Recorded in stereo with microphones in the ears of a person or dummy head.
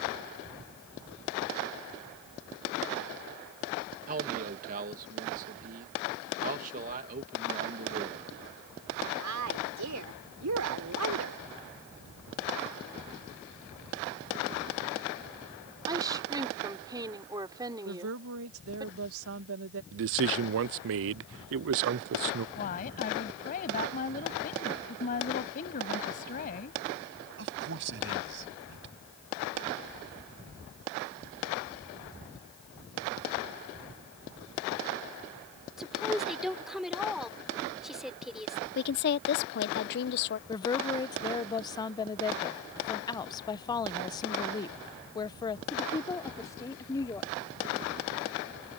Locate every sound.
4.1 s a man speaking: 45° right (ahead or behind)
9.2 s a woman speaking: 85° right
15.9 s a woman speaking: 20° right (ahead or behind)
17.9 s a woman speaking: 70° right (ahead or behind)
19.9 s a man speaking: 60° right (ahead or behind)
22.6 s a woman speaking: 40° left (ahead or behind)
27.4 s a man speaking: 60° right (ahead or behind)
35.8 s a woman speaking: 5° right (ahead or behind)
38.8 s a woman speaking: 50° left (ahead or behind)
40.5 s a woman speaking: 20° left (ahead or behind)
45.7 s a woman speaking: 20° left (ahead or behind)